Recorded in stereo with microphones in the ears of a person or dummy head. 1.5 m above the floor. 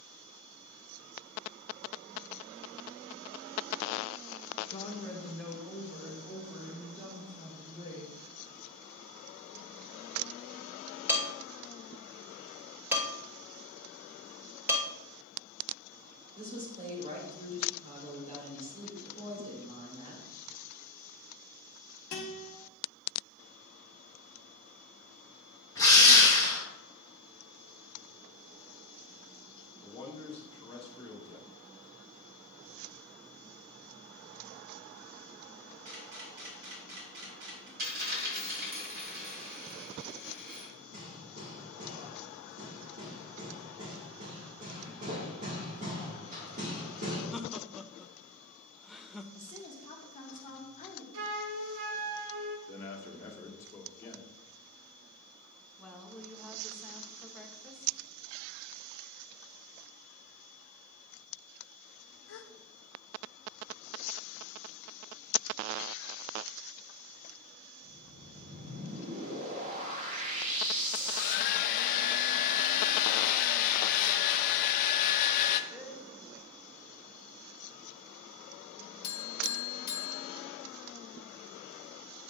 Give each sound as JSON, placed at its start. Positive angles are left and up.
{"t": 4.7, "sound": "a woman speaking", "side_deg": 30, "distance_m": 1.1}
{"t": 11.1, "sound": "dishes clattering", "side_deg": -10, "distance_m": 1.3}
{"t": 16.4, "sound": "a woman speaking", "side_deg": -40, "distance_m": 2.5}
{"t": 22.1, "sound": "a guitar", "side_deg": 45, "distance_m": 1.3}
{"t": 25.8, "sound": "a drill", "side_deg": 20, "distance_m": 2.0}
{"t": 29.8, "sound": "a man speaking", "side_deg": 30, "distance_m": 1.9}
{"t": 35.9, "sound": "a camera shutter", "side_deg": -90, "distance_m": 2.5}
{"t": 37.8, "sound": "a dropped coin", "side_deg": -60, "distance_m": 3.0}
{"t": 40.9, "sound": "hammering", "side_deg": -55, "distance_m": 1.8}
{"t": 47.3, "sound": "laughter", "side_deg": 0, "distance_m": 0.6}
{"t": 49.3, "sound": "a woman speaking", "side_deg": 40, "distance_m": 1.5}
{"t": 51.1, "sound": "a flute", "side_deg": -65, "distance_m": 0.8}
{"t": 52.7, "sound": "a man speaking", "side_deg": 20, "distance_m": 1.0}
{"t": 55.8, "sound": "a woman speaking", "side_deg": -5, "distance_m": 0.8}
{"t": 62.3, "sound": "a gasp", "side_deg": 65, "distance_m": 0.6}
{"t": 67.8, "sound": "a whoosh", "side_deg": -40, "distance_m": 1.2}
{"t": 71.0, "sound": "a hair dryer", "side_deg": 50, "distance_m": 0.5}
{"t": 75.7, "sound": "a woman speaking", "side_deg": 0, "distance_m": 1.4}
{"t": 79.0, "sound": "a buzzer", "side_deg": 55, "distance_m": 1.1}